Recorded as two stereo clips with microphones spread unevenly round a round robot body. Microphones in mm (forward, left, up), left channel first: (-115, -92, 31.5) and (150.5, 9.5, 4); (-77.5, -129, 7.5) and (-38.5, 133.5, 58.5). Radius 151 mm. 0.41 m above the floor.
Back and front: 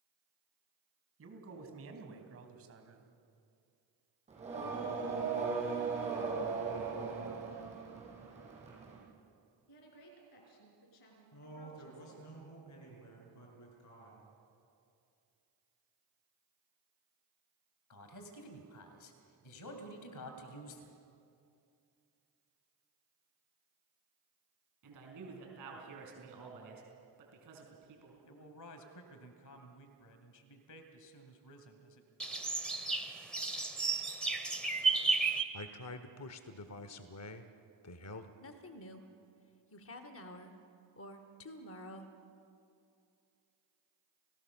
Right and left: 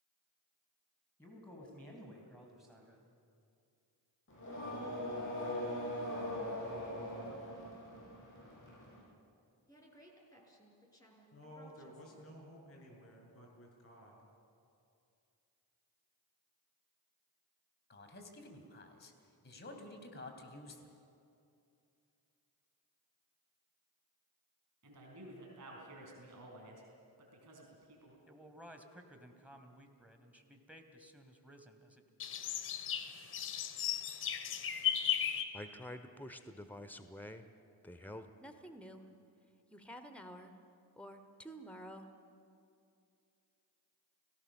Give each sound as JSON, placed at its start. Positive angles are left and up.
{"t": 1.2, "sound": "a man speaking", "azimuth_deg": -20, "distance_m": 4.0}
{"t": 4.3, "sound": "singing", "azimuth_deg": -45, "distance_m": 8.0}
{"t": 9.7, "sound": "a woman speaking", "azimuth_deg": -175, "distance_m": 6.0}
{"t": 11.3, "sound": "a man speaking", "azimuth_deg": -135, "distance_m": 6.5}
{"t": 17.9, "sound": "a man speaking", "azimuth_deg": -140, "distance_m": 3.5}
{"t": 24.8, "sound": "a man speaking", "azimuth_deg": 45, "distance_m": 5.0}
{"t": 28.3, "sound": "a man speaking", "azimuth_deg": 170, "distance_m": 2.5}
{"t": 32.2, "sound": "a bird", "azimuth_deg": -70, "distance_m": 1.3}
{"t": 35.5, "sound": "a man speaking", "azimuth_deg": -170, "distance_m": 1.0}
{"t": 38.4, "sound": "a woman speaking", "azimuth_deg": -170, "distance_m": 1.5}